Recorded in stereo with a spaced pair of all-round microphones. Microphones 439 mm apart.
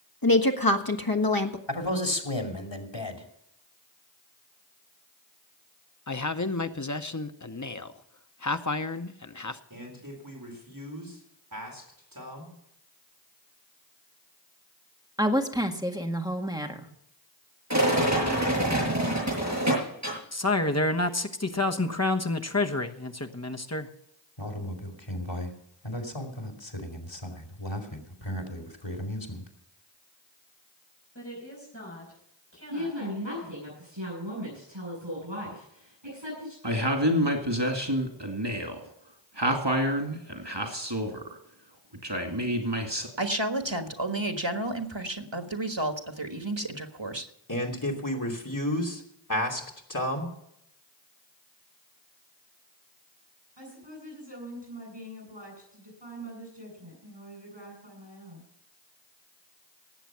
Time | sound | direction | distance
0.2 | a woman speaking | 50° left (ahead or behind) | 1.5 m
1.7 | a man speaking | 80° left | 2.5 m
6.1 | a man speaking | 40° left (ahead or behind) | 0.8 m
9.7 | a man speaking | 50° right (ahead or behind) | 4.5 m
15.2 | a woman speaking | 10° right (ahead or behind) | 1.7 m
17.7 | a rattle | 40° right (ahead or behind) | 7 m
20.3 | a man speaking | 35° left (ahead or behind) | 1.2 m
24.4 | a man speaking | 80° left | 3 m
31.1 | a woman speaking | 30° left (ahead or behind) | 5.5 m
32.7 | a woman speaking | 80° right | 9.5 m
36.6 | a man speaking | 70° right (ahead or behind) | 2.5 m
43.2 | a woman speaking | 80° right | 1.5 m
47.5 | a man speaking | 45° left (ahead or behind) | 3 m
53.6 | a woman speaking | 75° right (ahead or behind) | 8.5 m